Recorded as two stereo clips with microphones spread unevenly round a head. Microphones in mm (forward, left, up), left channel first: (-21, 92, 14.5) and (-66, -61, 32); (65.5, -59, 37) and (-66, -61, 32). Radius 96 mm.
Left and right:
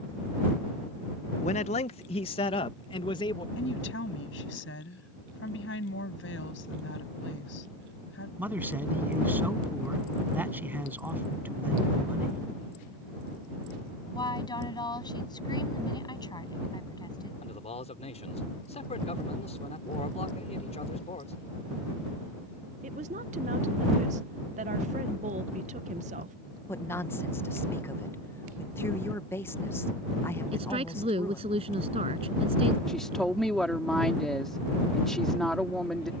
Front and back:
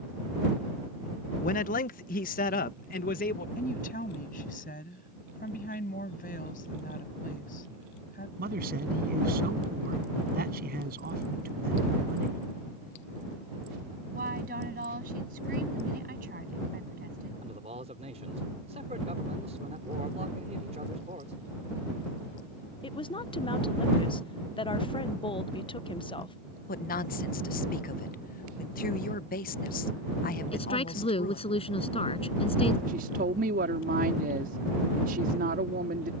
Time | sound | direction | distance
1.4 | a man speaking | 25° left | ?
3.6 | a woman speaking | 45° left | ?
8.4 | a man speaking | 175° left | ?
14.1 | a woman speaking | 140° left | ?
17.4 | a man speaking | 125° left | ?
22.8 | a woman speaking | 50° right | ?
26.7 | a woman speaking | 5° right | ?
30.5 | a woman speaking | 45° right | ?
32.9 | a woman speaking | 165° left | ?